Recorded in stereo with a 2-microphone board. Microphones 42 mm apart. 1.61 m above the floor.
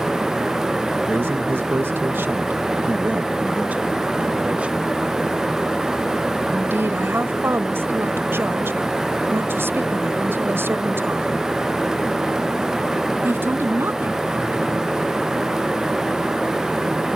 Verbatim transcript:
raising his voice to a shout, he led the witches in the direction. Indeed, I have promised not to judge, not to speak of it until a certain time. I've told him nothing.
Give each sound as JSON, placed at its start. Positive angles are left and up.
{"t": 1.1, "sound": "a man speaking", "side_deg": -75}
{"t": 6.5, "sound": "a woman speaking", "side_deg": -85}
{"t": 13.2, "sound": "a man speaking", "side_deg": -80}